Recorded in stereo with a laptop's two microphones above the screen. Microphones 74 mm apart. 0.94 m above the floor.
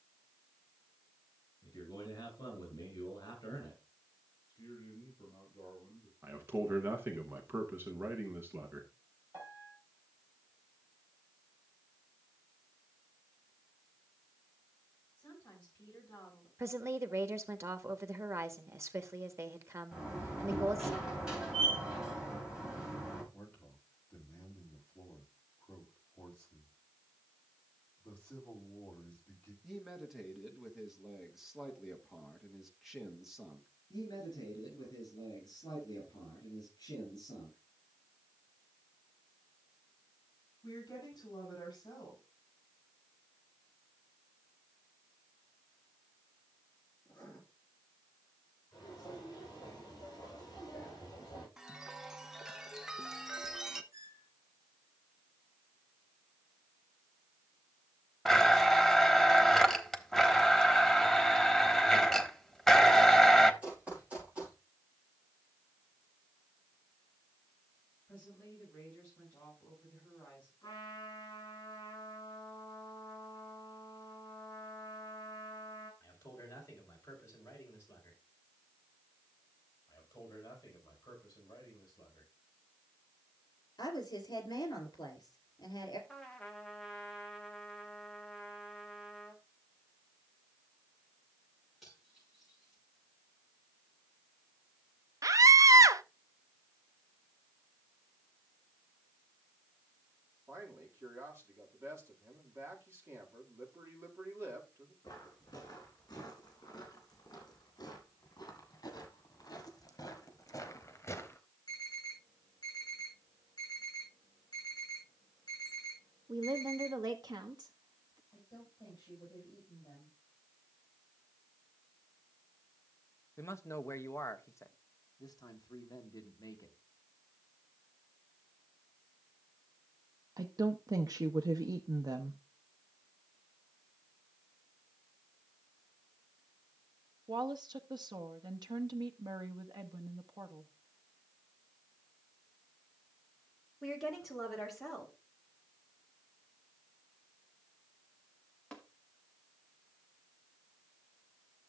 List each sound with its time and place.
1.6 s a man speaking: 60° left (ahead or behind), 6 m
4.5 s a man speaking: 60° left (ahead or behind), 6 m
6.2 s a man speaking: 30° right (ahead or behind), 0.9 m
9.3 s a piano: 30° right (ahead or behind), 3.5 m
15.2 s a woman speaking: 20° left (ahead or behind), 3.5 m
16.6 s a woman speaking: 40° right (ahead or behind), 1.1 m
19.9 s a door slam: 15° right (ahead or behind), 3.5 m
23.3 s a man speaking: 20° left (ahead or behind), 2.5 m
29.6 s a man speaking: 5° right (ahead or behind), 1.2 m
33.9 s a man speaking: 60° left (ahead or behind), 7.5 m
40.6 s a woman speaking: 55° left (ahead or behind), 5 m
47.0 s writing: 20° left (ahead or behind), 4.5 m
48.7 s footsteps: 40° left (ahead or behind), 8.5 m; by 51.5 s 45° left (ahead or behind), 9.5 m
51.6 s a chime: 5° right (ahead or behind), 0.6 m
53.9 s a squeak: 40° right (ahead or behind), 1.1 m
58.2 s a blender: centre (ahead or behind), 1.1 m
63.6 s running footsteps: 20° right (ahead or behind), 5 m
68.1 s a woman speaking: 20° left (ahead or behind), 5 m
70.6 s a trumpet: 60° left (ahead or behind), 6.5 m
76.0 s a man speaking: 35° left (ahead or behind), 3.5 m
79.9 s a man speaking: 50° left (ahead or behind), 5 m
83.8 s a woman speaking: 70° left (ahead or behind), 2.5 m
86.1 s a trumpet: 5° left (ahead or behind), 1.1 m
91.8 s cutlery clinking: centre (ahead or behind), 6 m
95.2 s a scream: 45° right (ahead or behind), 0.5 m
100.5 s a man speaking: 40° right (ahead or behind), 2.0 m
105.0 s footsteps: 60° left (ahead or behind), 4 m; by 111.4 s 30° left (ahead or behind), 1.1 m
111.7 s an alarm: 65° left (ahead or behind), 8.5 m
116.3 s a woman speaking: 65° right (ahead or behind), 1.3 m
118.3 s a woman speaking: 45° left (ahead or behind), 5.5 m
123.4 s a man speaking: 40° left (ahead or behind), 0.6 m
125.2 s a man speaking: 55° left (ahead or behind), 1.0 m
130.4 s a woman speaking: 55° right (ahead or behind), 0.6 m
137.3 s a woman speaking: 70° right (ahead or behind), 0.9 m
143.8 s a woman speaking: centre (ahead or behind), 2 m
148.7 s tapping: 10° left (ahead or behind), 1.4 m